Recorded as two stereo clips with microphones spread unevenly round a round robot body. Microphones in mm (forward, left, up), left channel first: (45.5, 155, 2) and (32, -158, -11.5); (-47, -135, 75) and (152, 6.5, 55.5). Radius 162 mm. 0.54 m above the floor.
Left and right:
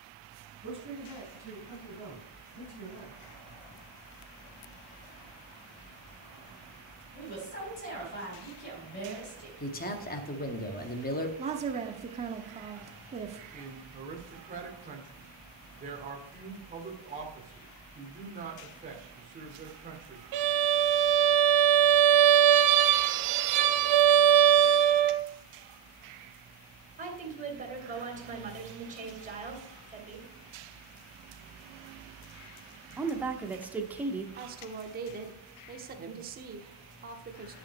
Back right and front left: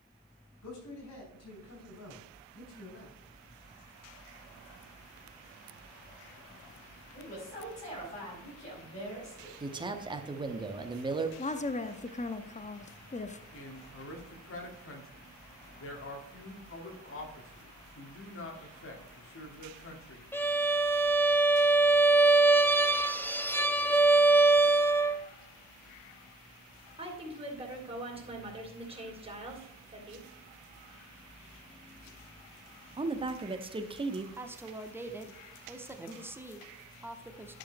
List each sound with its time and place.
0.6 s a man speaking: 165° right, 4 m; by 3.1 s 170° left, 4.5 m
7.1 s a woman speaking: 150° left, 4 m
9.6 s a man speaking: 65° left, 0.8 m
11.4 s a woman speaking: 120° right, 0.7 m
13.5 s a man speaking: 150° right, 1.6 m
20.3 s a violin: 65° right, 0.7 m
27.0 s a woman speaking: 30° right, 3 m
33.0 s a woman speaking: 15° right, 0.9 m
34.4 s a woman speaking: 40° right, 1.0 m